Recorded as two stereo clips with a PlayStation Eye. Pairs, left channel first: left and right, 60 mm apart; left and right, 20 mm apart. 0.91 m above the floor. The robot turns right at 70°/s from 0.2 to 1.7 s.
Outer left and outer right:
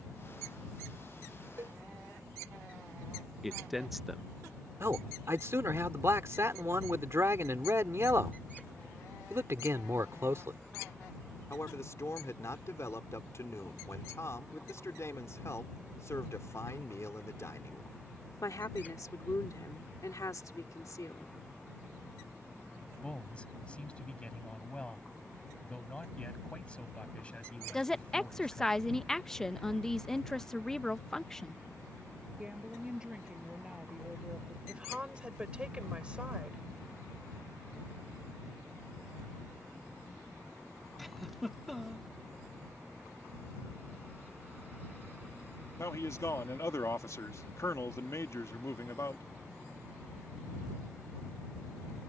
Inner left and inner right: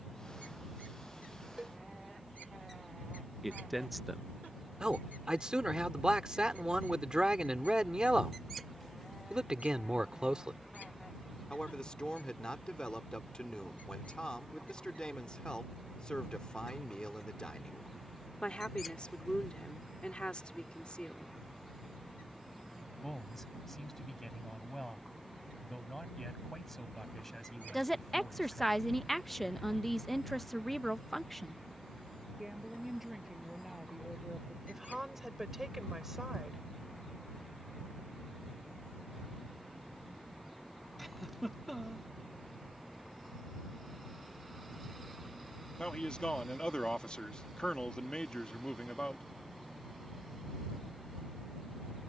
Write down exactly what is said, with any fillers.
It dents them. Oh, I'd sooner have the black satin one with the dragon in red and yellow. He looked again more closely. However, the storm had not developed up to noon when Tom, with Mister Damon's help, served a fine meal in the dining room. My happiness would wound him, and has to be concealed. Bones seems to be getting on well, though not yet quite so buckish as he was. Does it exercise any action on these intracerebral functions? Gambling and drinking were now the order of the... If Hans had but taken my side... Now he is gone, and other officers, colonels and majors are moving about.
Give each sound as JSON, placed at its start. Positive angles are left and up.
{"t": 1.6, "sound": "a cowbell", "side_deg": -45}
{"t": 3.4, "sound": "a man speaking", "side_deg": 0}
{"t": 4.8, "sound": "a man speaking", "side_deg": -50}
{"t": 11.5, "sound": "a man speaking", "side_deg": 55}
{"t": 18.4, "sound": "a woman speaking", "side_deg": 70}
{"t": 23.0, "sound": "a man speaking", "side_deg": 20}
{"t": 27.7, "sound": "a woman speaking", "side_deg": 10}
{"t": 32.4, "sound": "a woman speaking", "side_deg": -15}
{"t": 34.7, "sound": "a woman speaking", "side_deg": -20}
{"t": 41.0, "sound": "a giggle", "side_deg": 0}
{"t": 45.8, "sound": "a man speaking", "side_deg": 55}